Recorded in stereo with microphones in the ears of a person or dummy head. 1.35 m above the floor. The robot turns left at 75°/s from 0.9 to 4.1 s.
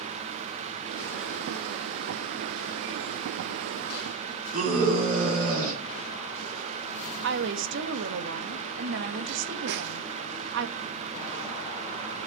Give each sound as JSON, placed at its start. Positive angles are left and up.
{"t": 4.5, "sound": "a scream", "side_deg": -45, "distance_m": 9.0}
{"t": 7.2, "sound": "a woman speaking", "side_deg": -65, "distance_m": 2.0}
{"t": 9.7, "sound": "a snare drum", "side_deg": -60, "distance_m": 0.8}